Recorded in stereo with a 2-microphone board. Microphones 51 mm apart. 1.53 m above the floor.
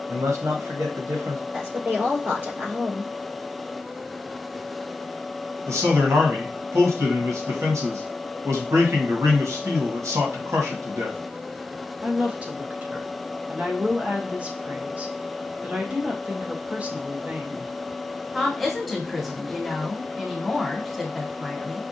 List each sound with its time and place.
0.1 s a man speaking: 85° right, 1.2 m
1.5 s a woman speaking: 40° right (ahead or behind), 3 m
5.7 s a man speaking: 75° right (ahead or behind), 1.4 m
12.0 s a woman speaking: 30° right (ahead or behind), 0.9 m
18.3 s a woman speaking: centre (ahead or behind), 1.5 m